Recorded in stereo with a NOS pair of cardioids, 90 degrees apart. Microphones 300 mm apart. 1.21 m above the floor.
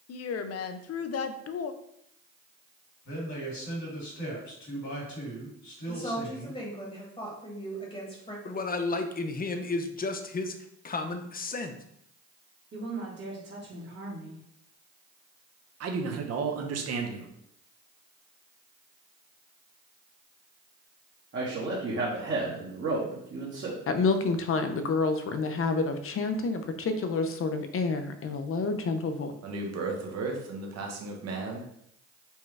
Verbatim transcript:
Here, man, through that door. Then they ascended the steps two by two, still the soldiers of England have fought for you against France. What I like in him is just his common sense. You will not dare to touch me or harm me. I do not at all understand you. I shall let you have the head and the robe if you insist. At milking time, the girls were in the habit of chanting a particular sort of air in a low, gentle voice. A new birth of earth and the passing of man.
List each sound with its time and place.
0.1 s a woman speaking: 55° left, 0.5 m
3.0 s a man speaking: 70° left, 2.5 m
5.9 s a woman speaking: 20° left, 1.2 m
8.4 s a man speaking: 30° left, 0.5 m
12.7 s a woman speaking: 40° right, 1.3 m
15.8 s a man speaking: 55° right, 0.9 m
21.3 s a man speaking: 40° right, 1.2 m
23.9 s a woman speaking: 45° left, 0.5 m
29.4 s a man speaking: 60° right, 1.1 m